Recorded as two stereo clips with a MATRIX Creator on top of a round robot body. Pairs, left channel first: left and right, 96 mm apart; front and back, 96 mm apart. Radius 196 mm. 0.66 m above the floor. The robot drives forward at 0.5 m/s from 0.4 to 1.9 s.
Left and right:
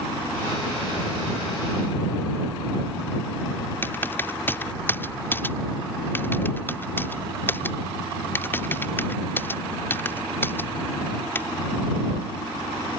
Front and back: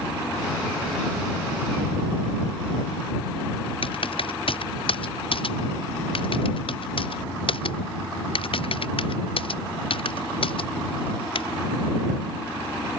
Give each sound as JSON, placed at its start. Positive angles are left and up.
{"t": 3.8, "sound": "typing on a keyboard", "azimuth_deg": 20}